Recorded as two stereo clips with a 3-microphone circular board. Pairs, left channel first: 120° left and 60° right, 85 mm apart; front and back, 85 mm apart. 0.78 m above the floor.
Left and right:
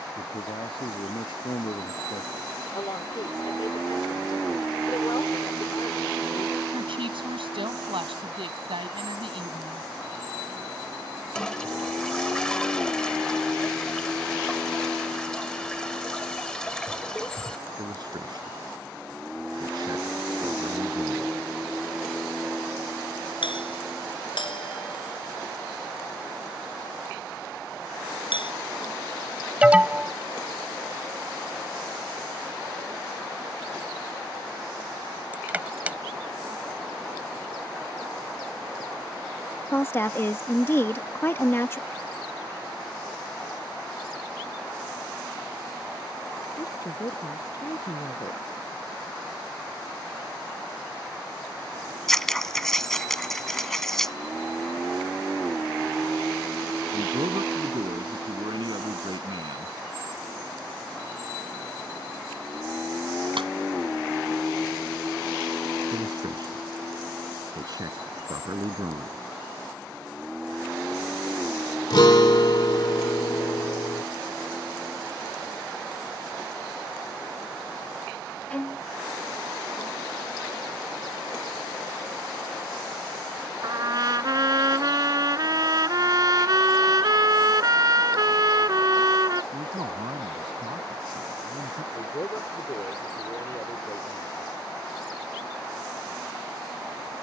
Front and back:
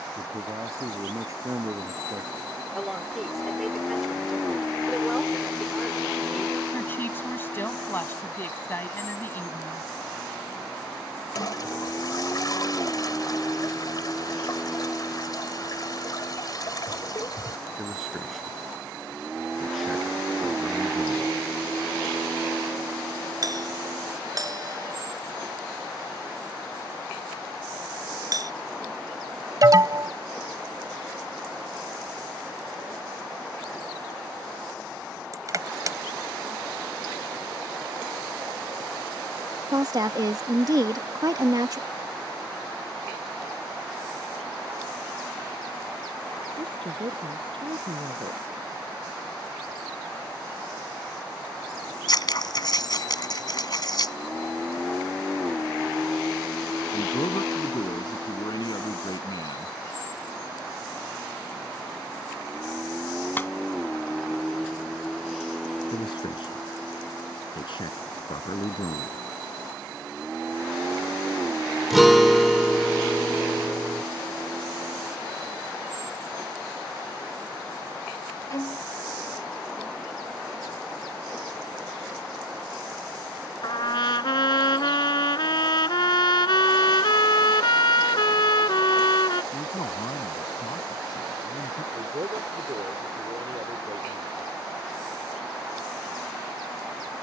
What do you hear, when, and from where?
0.2 s a man speaking: 125° left; by 2.5 s 130° left
2.7 s a woman speaking: 90° left
6.7 s a woman speaking: 65° right
11.3 s a toilet flushing: 40° left
17.8 s a man speaking: 95° right
23.4 s a doorbell: 135° left
29.6 s an alarm: 135° right
35.3 s crushing: 130° right
39.7 s a woman speaking: 170° left
46.6 s a woman speaking: 165° left
52.1 s scissors: 35° left
56.9 s a man speaking: 35° right
63.4 s a clap: 65° right
65.9 s a man speaking: 20° right
71.9 s a guitar: 90° left
78.5 s a violin: 45° left
83.6 s a trumpet: 20° right
89.5 s a man speaking: 35° right
91.9 s a man speaking: 165° left